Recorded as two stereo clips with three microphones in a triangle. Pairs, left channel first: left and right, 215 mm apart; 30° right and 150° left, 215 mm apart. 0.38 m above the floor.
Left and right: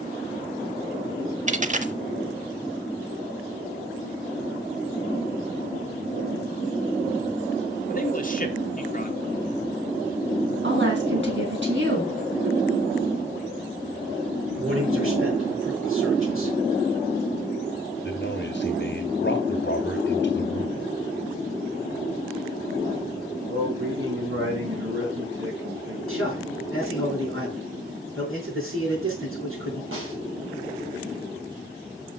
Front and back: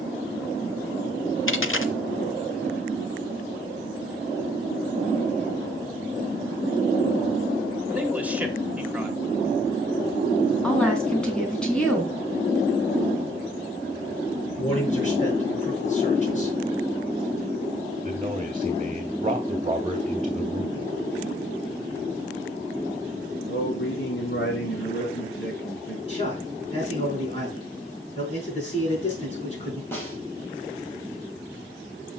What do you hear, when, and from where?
1.5 s a dropped coin: 35° right, 0.8 m
7.9 s a man speaking: 70° left, 1.3 m
10.6 s a woman speaking: 115° right, 3 m
14.6 s a man speaking: 90° right, 5 m
18.0 s a man speaking: 95° left, 2.0 m
23.5 s a man speaking: 65° right, 3.5 m
26.1 s a man speaking: 95° right, 5 m
29.9 s a snare drum: 110° right, 5 m